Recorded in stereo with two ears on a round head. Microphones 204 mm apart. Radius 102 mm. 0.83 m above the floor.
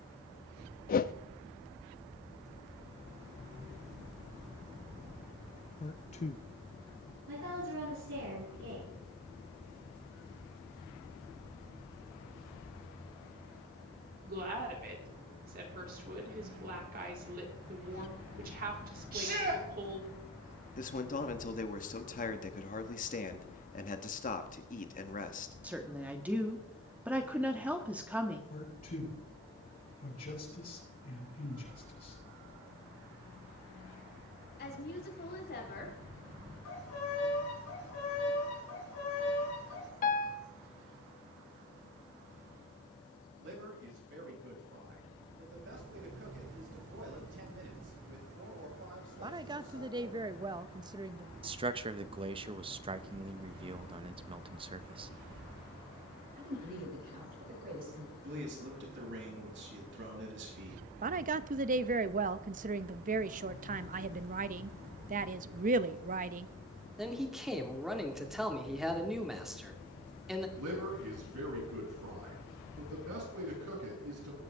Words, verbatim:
Part two. My fellows are on the stairs at the gate. Glad of it, said Hurstwood, his black eyes lit with the warmth which half displaced the cold. This went on until they were so tired they could hardly stand, and had to stop to eat and rest. Certainly I do, but I could not help his coming. Part two. Of Justice and Injustice. As musical as ever. Liver is very good fried, but the best way to cook it is to boil it ten minutes with four or five. But I got through the day very well, considering the structure of the glacier was strikingly revealed on its melting surface. I can agree that the count had the greatest. Blias looked at the rings she had thrown at his feet. But I got through the day very well, considering the very short time I had been riding. That is, really riding. Then he came running to tell me he had a new master. And the liver is very good fried, but the best way to cook it is to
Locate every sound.
0.9 s a whoosh: 40° left (ahead or behind), 0.5 m
5.8 s a man speaking: 30° left (ahead or behind), 0.6 m
7.3 s a woman speaking: 85° right, 9.5 m
14.2 s a woman speaking: 40° right (ahead or behind), 2.5 m
19.1 s a shout: 40° right (ahead or behind), 2 m
20.8 s a man speaking: 35° left (ahead or behind), 1.4 m
25.6 s a woman speaking: 5° right (ahead or behind), 1.3 m
28.5 s a man speaking: 40° left (ahead or behind), 8.5 m
34.6 s a woman speaking: 45° left (ahead or behind), 5.5 m
36.6 s a violin: 80° left, 6 m
40.0 s a piano: 35° left (ahead or behind), 1.0 m
43.4 s a man speaking: 55° right (ahead or behind), 5.5 m
49.2 s a woman speaking: 20° right (ahead or behind), 0.6 m
51.4 s a man speaking: 25° right (ahead or behind), 0.6 m
56.4 s a woman speaking: 40° right (ahead or behind), 3.5 m
58.2 s a man speaking: 50° right (ahead or behind), 6 m
61.0 s a woman speaking: 35° right (ahead or behind), 0.6 m
67.0 s a man speaking: centre (ahead or behind), 2.0 m
70.6 s a man speaking: 75° right (ahead or behind), 8.5 m